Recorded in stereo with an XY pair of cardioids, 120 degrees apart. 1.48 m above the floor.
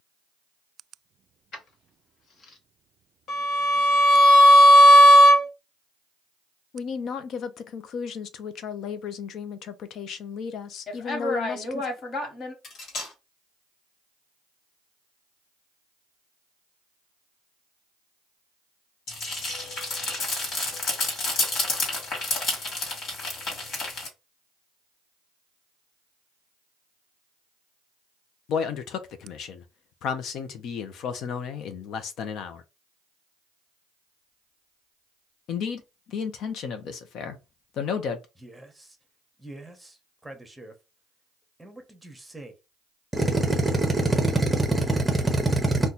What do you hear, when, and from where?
1.5 s keys jangling: 65° left, 1.6 m; by 2.6 s 60° left, 1.0 m
3.3 s a violin: 65° left, 1.0 m
6.7 s a woman speaking: 60° left, 0.5 m
10.9 s a woman speaking: 50° left, 1.5 m
12.6 s cutlery clinking: 60° left, 1.6 m
19.1 s frying: 60° left, 1.7 m
28.5 s a man speaking: 65° left, 0.5 m
35.5 s a man speaking: 65° left, 0.6 m
38.4 s a man speaking: 5° right, 0.9 m
43.1 s a drill: 5° right, 0.8 m